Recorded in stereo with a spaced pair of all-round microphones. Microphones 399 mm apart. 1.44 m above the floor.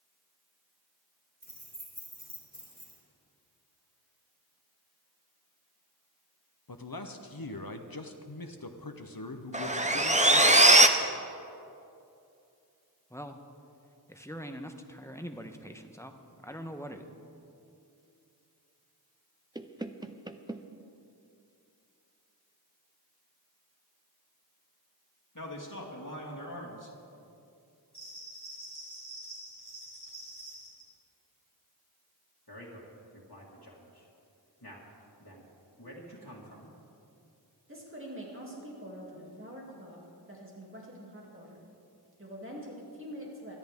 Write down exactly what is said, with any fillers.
But last year I just missed a purchaser who was... Well, if you're ain't enough to tire anybody's patience out, I don't know what it is. Now they stop and lie on their arms. Very good, replied the judge. Now, then, where did you come from? This pudding may also be boiled in a flour cloth that has been wetted in hot water. It will then take a few minutes left.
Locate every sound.
1.4 s keys jangling: 30° left (ahead or behind), 3.5 m
6.7 s a man speaking: 60° left (ahead or behind), 0.7 m
9.5 s sawing: 20° right (ahead or behind), 0.7 m
13.1 s a man speaking: 5° left (ahead or behind), 0.8 m
19.6 s knocking: 10° right (ahead or behind), 0.5 m
25.4 s a man speaking: 50° left (ahead or behind), 2.0 m
27.9 s a bell: 50° right (ahead or behind), 3.5 m
32.5 s a man speaking: 65° left (ahead or behind), 1.9 m
37.7 s a woman speaking: 30° right (ahead or behind), 2.5 m